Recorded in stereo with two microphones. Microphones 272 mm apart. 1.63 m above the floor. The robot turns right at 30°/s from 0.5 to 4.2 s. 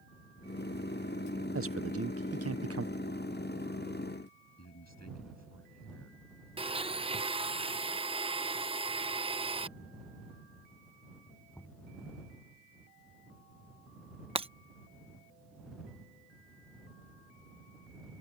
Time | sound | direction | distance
1.6 | a man speaking | 115° right | ?
4.6 | a man speaking | 85° left | ?
6.6 | a blender | 20° right (ahead or behind) | ?
11.5 | knocking | 10° left (ahead or behind) | ?
14.3 | breaking glass | 20° right (ahead or behind) | ?